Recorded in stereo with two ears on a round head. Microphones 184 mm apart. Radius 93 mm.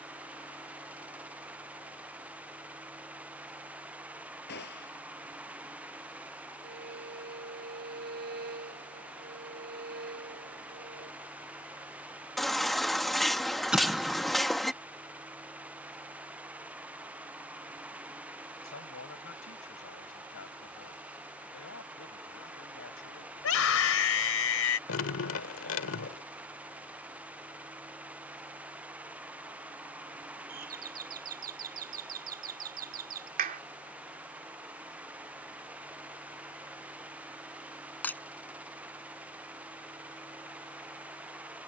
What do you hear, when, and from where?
4.5 s a gunshot: 50° left (ahead or behind)
6.6 s a violin: 55° right (ahead or behind)
12.4 s a baby crying: centre (ahead or behind)
13.7 s an explosion: 5° right (ahead or behind)
18.6 s a man speaking: 75° left (ahead or behind)
23.4 s a scream: 70° left (ahead or behind)
24.9 s dripping: 75° left (ahead or behind)
30.5 s a doorbell: 50° right (ahead or behind)
33.4 s a clap: 40° right (ahead or behind)
38.0 s breaking glass: 10° left (ahead or behind)